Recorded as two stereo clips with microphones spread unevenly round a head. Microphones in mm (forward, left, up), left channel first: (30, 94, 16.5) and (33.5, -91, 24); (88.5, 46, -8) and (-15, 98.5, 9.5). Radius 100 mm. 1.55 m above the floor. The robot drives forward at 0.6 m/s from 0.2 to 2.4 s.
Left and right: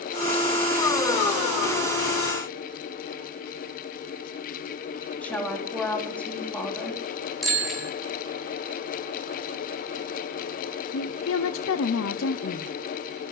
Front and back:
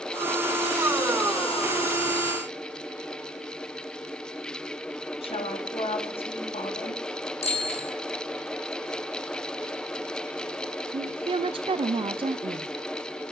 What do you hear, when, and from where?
5.2 s a woman speaking: 10° left, 3.5 m
7.4 s a bicycle bell: straight ahead, 7.5 m
10.9 s a woman speaking: 105° left, 0.6 m